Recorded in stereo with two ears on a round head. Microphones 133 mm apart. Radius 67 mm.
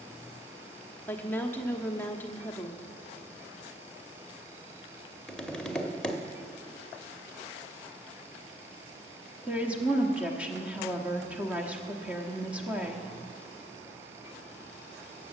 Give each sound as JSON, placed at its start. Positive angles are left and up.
{"t": 1.1, "sound": "a woman speaking", "side_deg": 15, "distance_m": 0.9}
{"t": 5.3, "sound": "tapping", "side_deg": 5, "distance_m": 1.0}
{"t": 9.5, "sound": "a woman speaking", "side_deg": -10, "distance_m": 1.2}